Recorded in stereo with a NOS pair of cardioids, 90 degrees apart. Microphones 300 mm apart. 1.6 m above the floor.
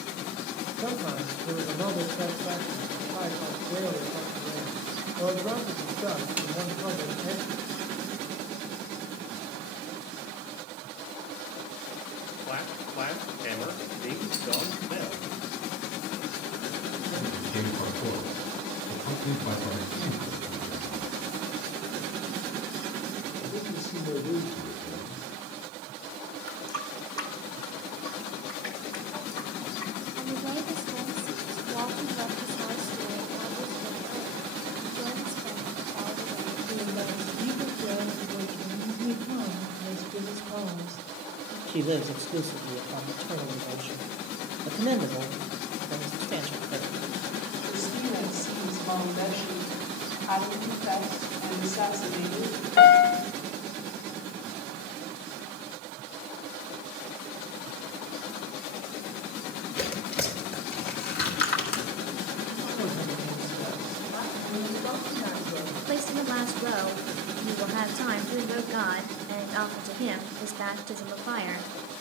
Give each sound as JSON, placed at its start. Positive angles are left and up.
{"t": 0.8, "sound": "a man speaking", "azimuth_deg": -5, "distance_m": 1.5}
{"t": 6.4, "sound": "a snare drum", "azimuth_deg": -5, "distance_m": 1.2}
{"t": 12.5, "sound": "a man speaking", "azimuth_deg": 30, "distance_m": 1.4}
{"t": 14.3, "sound": "a dropped coin", "azimuth_deg": 55, "distance_m": 3.0}
{"t": 17.1, "sound": "a man speaking", "azimuth_deg": 30, "distance_m": 3.0}
{"t": 23.4, "sound": "a man speaking", "azimuth_deg": 25, "distance_m": 1.9}
{"t": 26.5, "sound": "a running tap", "azimuth_deg": 15, "distance_m": 1.7}
{"t": 30.2, "sound": "a woman speaking", "azimuth_deg": -15, "distance_m": 1.1}
{"t": 36.7, "sound": "a woman speaking", "azimuth_deg": -25, "distance_m": 1.3}
{"t": 41.7, "sound": "a man speaking", "azimuth_deg": -25, "distance_m": 1.0}
{"t": 47.7, "sound": "a woman speaking", "azimuth_deg": 65, "distance_m": 3.5}
{"t": 52.8, "sound": "a piano", "azimuth_deg": 40, "distance_m": 0.6}
{"t": 59.8, "sound": "tearing paper", "azimuth_deg": 35, "distance_m": 2.0}
{"t": 62.5, "sound": "a woman speaking", "azimuth_deg": 65, "distance_m": 2.0}
{"t": 64.1, "sound": "a woman speaking", "azimuth_deg": 65, "distance_m": 5.5}
{"t": 65.9, "sound": "a woman speaking", "azimuth_deg": -45, "distance_m": 1.0}